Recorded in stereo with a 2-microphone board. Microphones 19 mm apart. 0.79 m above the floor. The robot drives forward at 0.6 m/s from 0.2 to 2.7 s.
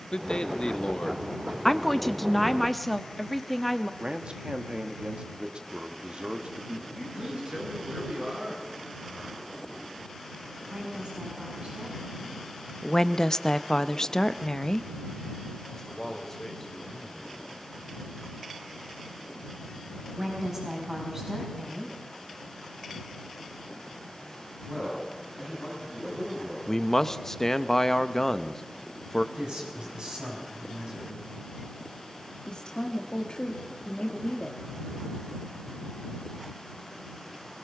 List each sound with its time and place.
0.1 s a man speaking: 55° left (ahead or behind), 1.0 m
1.6 s a woman speaking: 15° left (ahead or behind), 0.7 m; by 3.9 s 10° left (ahead or behind), 1.2 m
4.0 s a man speaking: 55° right (ahead or behind), 1.5 m
6.9 s a man speaking: 75° right (ahead or behind), 7.5 m
10.6 s a woman speaking: 85° right, 6 m
12.8 s a woman speaking: 35° left (ahead or behind), 0.6 m
15.7 s a man speaking: 25° left (ahead or behind), 3.5 m
20.1 s a woman speaking: 35° right (ahead or behind), 5 m
24.7 s a man speaking: 15° right (ahead or behind), 6.5 m
26.7 s a man speaking: 25° left (ahead or behind), 0.7 m
29.4 s a man speaking: 45° right (ahead or behind), 6 m
32.5 s a woman speaking: 60° left (ahead or behind), 1.7 m